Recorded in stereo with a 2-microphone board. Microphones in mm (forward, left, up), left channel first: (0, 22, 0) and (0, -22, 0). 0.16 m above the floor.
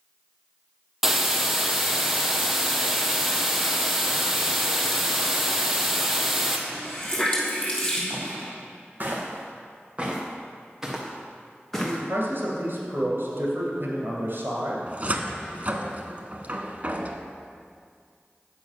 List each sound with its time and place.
1.0 s a hiss: 10° right (ahead or behind), 1.1 m
6.7 s a running tap: 15° left (ahead or behind), 3 m
8.1 s footsteps: 60° right (ahead or behind), 2.5 m; by 12.0 s 5° left (ahead or behind), 3 m
11.8 s a man speaking: 60° right (ahead or behind), 2.5 m
14.9 s a cupboard door: 40° right (ahead or behind), 0.9 m